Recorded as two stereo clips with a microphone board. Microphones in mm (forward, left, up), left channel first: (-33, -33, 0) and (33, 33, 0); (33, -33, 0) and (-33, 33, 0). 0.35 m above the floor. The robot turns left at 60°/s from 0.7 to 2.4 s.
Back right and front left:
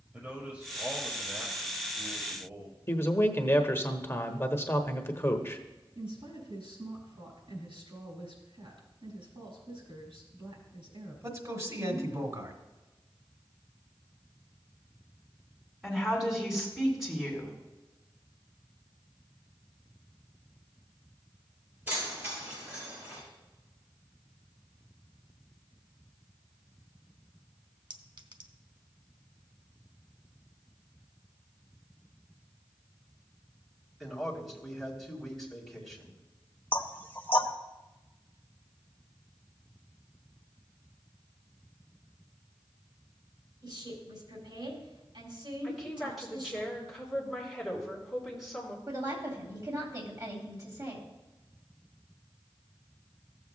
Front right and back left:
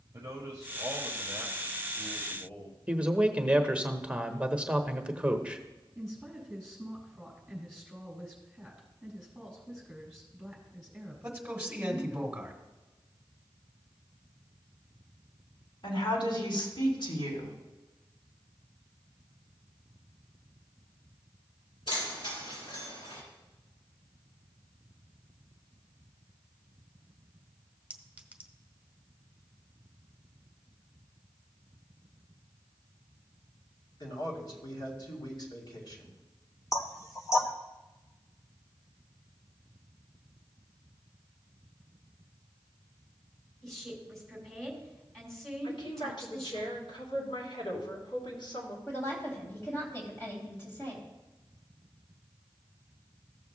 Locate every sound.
0.1 s a man speaking: 110° left, 1.2 m; by 2.8 s 10° left, 1.2 m
2.9 s a man speaking: 160° right, 0.9 m
6.0 s a woman speaking: 45° left, 4.5 m
11.2 s a man speaking: 70° left, 1.8 m
15.8 s a woman speaking: 40° right, 3.5 m
21.9 s keys jangling: 25° right, 5 m
27.9 s a clink: 70° left, 0.9 m
34.0 s a man speaking: 45° right, 2.5 m
36.7 s knocking: 80° right, 0.9 m
43.6 s a woman speaking: 45° left, 3.5 m
45.6 s a woman speaking: 40° right, 3 m
48.9 s a woman speaking: 10° left, 2.5 m